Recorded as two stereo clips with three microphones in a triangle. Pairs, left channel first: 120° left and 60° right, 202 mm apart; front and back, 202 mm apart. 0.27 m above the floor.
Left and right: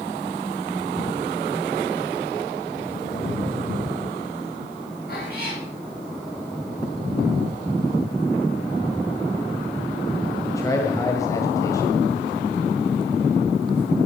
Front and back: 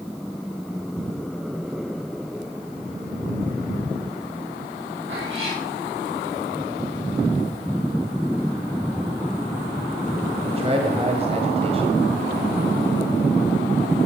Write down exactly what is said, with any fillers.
Try to hide his agitation.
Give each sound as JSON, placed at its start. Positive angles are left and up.
{"t": 5.1, "sound": "a cat meowing", "azimuth_deg": 160, "distance_m": 6.0}
{"t": 10.5, "sound": "a man speaking", "azimuth_deg": 175, "distance_m": 1.7}